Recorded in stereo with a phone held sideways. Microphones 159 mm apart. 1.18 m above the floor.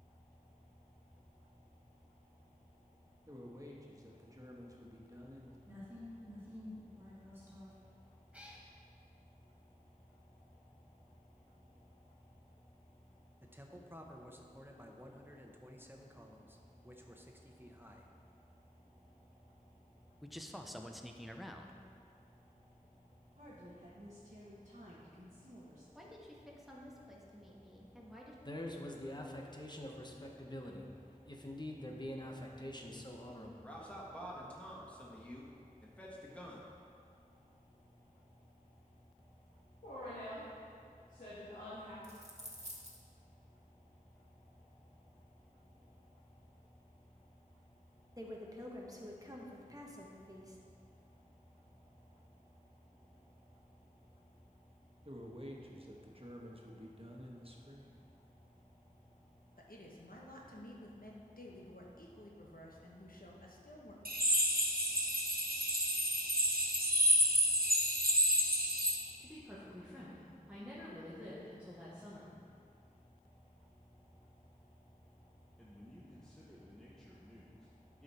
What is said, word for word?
There were wages that the Germans would be done in. Nothing, nothing like us talk. The temple proper was supported by one hundred twenty-seven columns, which were sixty feet high. We just saw someone sneaking around. Hardly had Miss Terry time to conceal herself. Why did she fix on this place to meet me? And why did theirs was the affectation of respectability, if indeed there be an affectation so honorable. Rouse out Bob and Tom, some of you, and fetch the gun. Oriel, said the unhappy. They were the pilgrims who had come for the Passover feast. There were wagers that the Germans would be done in the spring. But it is my lot to meet with men daily who are equally perverse and who show a still more... To be perfectly frank, I never really lived until that summer. And when you consider the nature of news,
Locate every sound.
3.3 s a man speaking: 25° right (ahead or behind), 1.2 m
5.7 s a woman speaking: 15° right (ahead or behind), 2 m
8.3 s a cat meowing: 10° right (ahead or behind), 1.0 m
13.4 s a man speaking: 15° right (ahead or behind), 0.8 m
20.2 s a man speaking: centre (ahead or behind), 0.6 m
23.4 s a woman speaking: 50° right (ahead or behind), 1.2 m
25.9 s a woman speaking: centre (ahead or behind), 1.3 m
28.4 s a man speaking: 30° left (ahead or behind), 0.9 m
33.6 s a man speaking: 10° left (ahead or behind), 1.5 m
39.8 s a woman speaking: 60° left (ahead or behind), 2.5 m
42.0 s a dropped coin: 45° right (ahead or behind), 1.2 m
48.2 s a woman speaking: 25° right (ahead or behind), 1.2 m
55.0 s a man speaking: 40° right (ahead or behind), 1.0 m
59.6 s a woman speaking: 70° left (ahead or behind), 1.2 m
64.0 s a drill: 80° right, 0.9 m
69.2 s a woman speaking: 10° right (ahead or behind), 1.2 m
75.6 s a man speaking: 5° left (ahead or behind), 1.0 m